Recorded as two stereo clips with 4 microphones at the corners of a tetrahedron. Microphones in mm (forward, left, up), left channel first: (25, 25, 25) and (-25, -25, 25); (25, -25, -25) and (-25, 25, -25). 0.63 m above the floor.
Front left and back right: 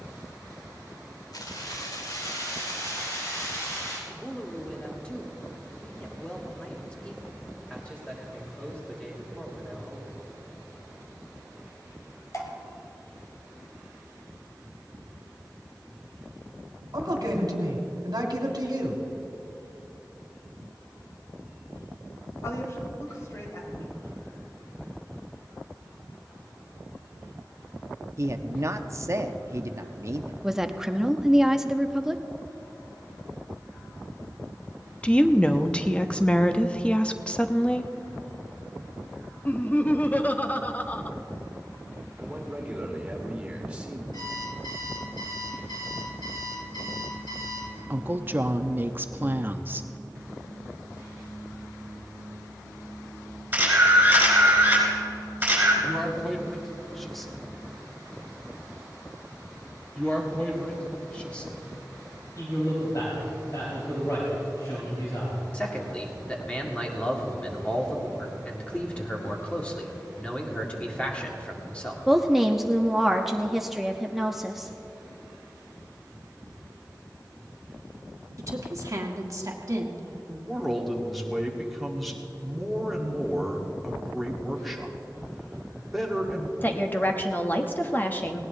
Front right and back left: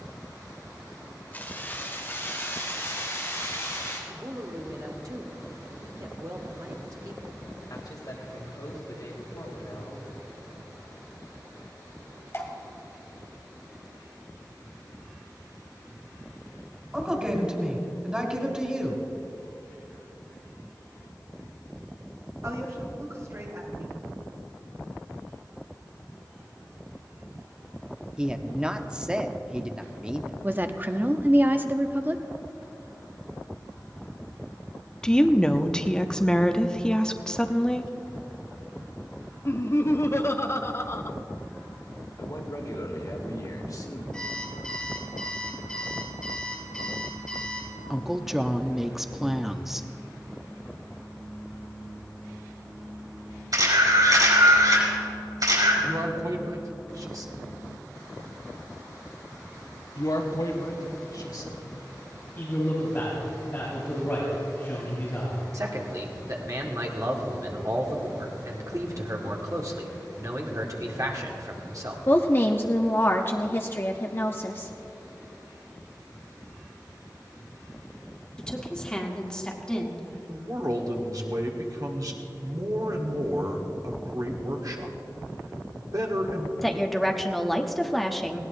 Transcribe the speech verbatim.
Uluru went up too, yet well behind its people. Patches that had been closed the day before were now open. Uncle gave it to me, and I give it to you. Alyosha, look straight at me. He had not said he did not mean it. Was that criminal in the eyes of the Republic? Do you know T X Meredith? He asked suddenly. Quite regularly every year, it seems. Uncle John makes plans. You are quite right, she said. You are quite right, she said. You look bad, bad for the right, shown in his eye. Secondly, that man might love woman all the more, and cleave to her more closely, knowing her to be fashioned from himself. Both names loom large in the history of hypnosis. He took his hand and stepped in. The world in this way becomes more and more a great workshop. Better and... That your directional light's a flashing.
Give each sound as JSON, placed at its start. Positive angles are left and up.
{"t": 1.3, "sound": "keys jangling", "azimuth_deg": 20, "distance_m": 1.3}
{"t": 4.1, "sound": "a woman speaking", "azimuth_deg": 115, "distance_m": 1.8}
{"t": 7.7, "sound": "a man speaking", "azimuth_deg": -30, "distance_m": 3.0}
{"t": 12.3, "sound": "dripping", "azimuth_deg": 5, "distance_m": 2.0}
{"t": 16.9, "sound": "a man speaking", "azimuth_deg": -150, "distance_m": 1.7}
{"t": 22.4, "sound": "a woman speaking", "azimuth_deg": 90, "distance_m": 3.0}
{"t": 28.2, "sound": "a man speaking", "azimuth_deg": -150, "distance_m": 0.7}
{"t": 30.4, "sound": "a woman speaking", "azimuth_deg": 150, "distance_m": 0.7}
{"t": 35.0, "sound": "a woman speaking", "azimuth_deg": 5, "distance_m": 0.6}
{"t": 39.5, "sound": "laughter", "azimuth_deg": -15, "distance_m": 0.8}
{"t": 42.2, "sound": "a man speaking", "azimuth_deg": -65, "distance_m": 2.0}
{"t": 44.1, "sound": "an alarm clock", "azimuth_deg": 35, "distance_m": 5.0}
{"t": 47.9, "sound": "a woman speaking", "azimuth_deg": -140, "distance_m": 0.6}
{"t": 53.5, "sound": "a camera shutter", "azimuth_deg": 160, "distance_m": 4.5}
{"t": 55.8, "sound": "a man speaking", "azimuth_deg": 135, "distance_m": 1.6}
{"t": 60.0, "sound": "a man speaking", "azimuth_deg": -30, "distance_m": 3.0}
{"t": 62.4, "sound": "a man speaking", "azimuth_deg": 10, "distance_m": 3.5}
{"t": 65.5, "sound": "a man speaking", "azimuth_deg": 115, "distance_m": 2.0}
{"t": 72.1, "sound": "a woman speaking", "azimuth_deg": -50, "distance_m": 0.6}
{"t": 78.4, "sound": "a woman speaking", "azimuth_deg": -120, "distance_m": 1.3}
{"t": 80.3, "sound": "a man speaking", "azimuth_deg": 135, "distance_m": 1.7}
{"t": 86.6, "sound": "a woman speaking", "azimuth_deg": 40, "distance_m": 1.0}